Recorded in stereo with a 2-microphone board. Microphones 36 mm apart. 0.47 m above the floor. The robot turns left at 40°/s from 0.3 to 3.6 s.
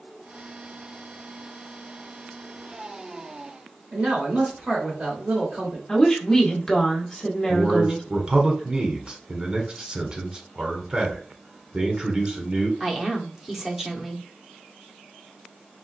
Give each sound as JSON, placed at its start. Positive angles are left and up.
{"t": 3.9, "sound": "a man speaking", "side_deg": -50, "distance_m": 1.6}
{"t": 5.9, "sound": "a woman speaking", "side_deg": 15, "distance_m": 1.5}
{"t": 7.5, "sound": "a man speaking", "side_deg": -25, "distance_m": 1.3}
{"t": 12.8, "sound": "a woman speaking", "side_deg": -10, "distance_m": 0.9}